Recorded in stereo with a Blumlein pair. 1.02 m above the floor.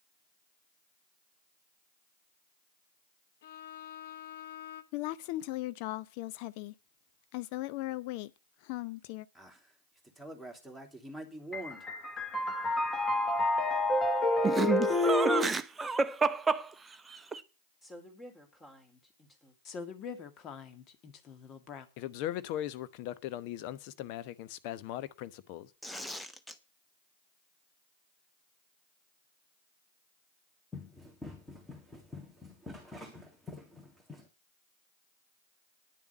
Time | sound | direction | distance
3.4 | a violin | 60° left | 1.1 m
4.9 | a woman speaking | 45° left | 0.6 m
9.3 | a man speaking | 5° left | 3 m
11.5 | a piano | 10° left | 2.5 m
14.4 | laughter | 15° right | 0.9 m
17.8 | a woman speaking | 15° left | 4 m
19.6 | a woman speaking | 30° left | 1.9 m
22.0 | a man speaking | 45° left | 0.9 m
25.8 | tearing paper | 5° left | 0.9 m
30.7 | running footsteps | 5° left | 3 m